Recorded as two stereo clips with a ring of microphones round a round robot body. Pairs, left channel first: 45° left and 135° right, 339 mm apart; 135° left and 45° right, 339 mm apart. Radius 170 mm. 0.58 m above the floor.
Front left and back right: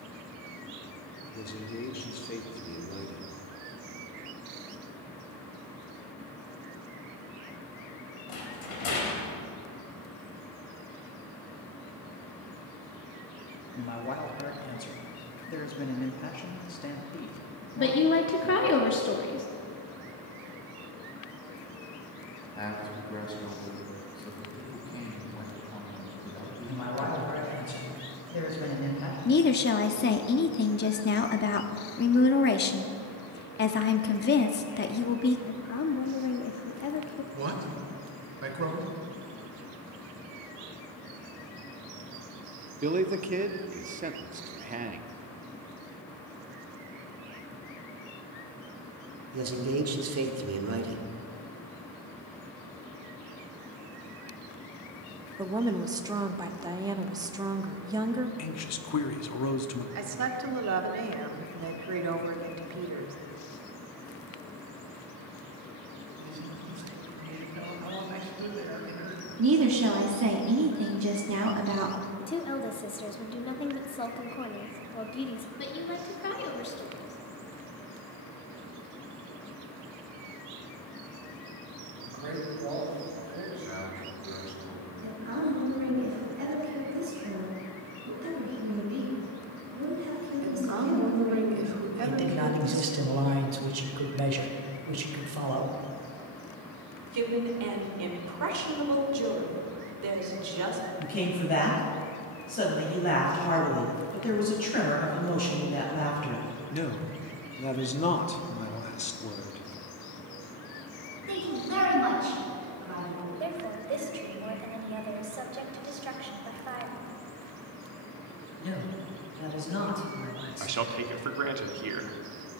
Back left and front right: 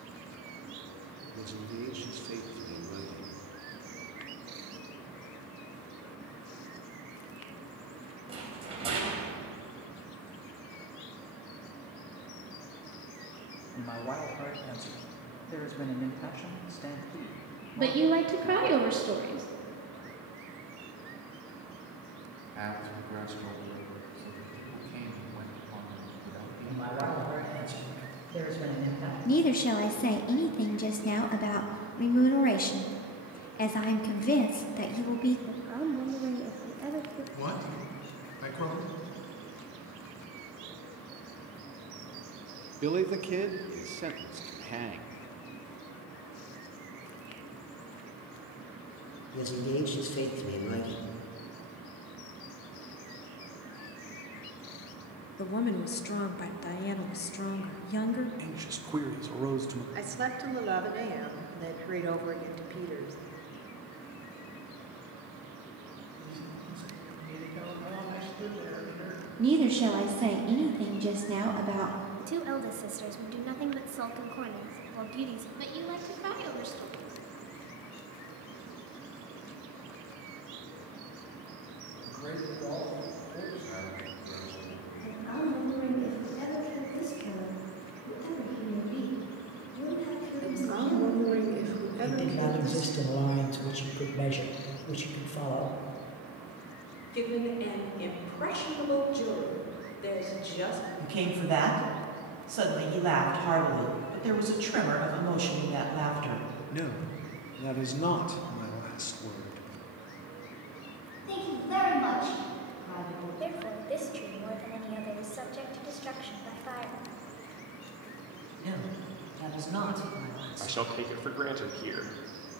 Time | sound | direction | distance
1.3 | a man speaking | 10° right | 1.7 m
8.3 | a rattle | 30° left | 3.5 m
13.7 | a man speaking | 65° left | 1.0 m
17.8 | a woman speaking | 10° left | 1.0 m
22.6 | a man speaking | 35° right | 3.5 m
26.7 | a man speaking | 30° left | 2.5 m
29.2 | a woman speaking | 85° left | 0.8 m
35.5 | a woman speaking | 35° left | 0.7 m
37.3 | a man speaking | 175° left | 2 m
42.8 | a man speaking | 90° right | 0.6 m
49.3 | a man speaking | 175° right | 1.4 m
55.4 | a woman speaking | 155° left | 0.8 m
58.4 | a man speaking | 30° left | 1.0 m
60.0 | a woman speaking | 100° right | 1.2 m
66.2 | a man speaking | 120° right | 2.5 m
69.4 | a woman speaking | 110° right | 1.0 m
72.2 | a woman speaking | 25° right | 0.9 m
75.5 | a woman speaking | 10° right | 1.8 m
82.0 | a man speaking | 150° right | 3 m
83.6 | a man speaking | 100° left | 6.5 m
85.0 | a woman speaking | 160° left | 5 m
90.4 | a woman speaking | 100° right | 1.8 m
92.0 | a man speaking | 155° right | 2 m
97.0 | a woman speaking | 165° right | 2.5 m
101.0 | a man speaking | 20° right | 3 m
106.7 | a man speaking | 95° left | 1.0 m
111.3 | a woman speaking | 175° left | 5.5 m
113.4 | a woman speaking | 135° right | 2 m
118.6 | a man speaking | 10° right | 3.5 m
120.6 | a man speaking | 120° right | 1.2 m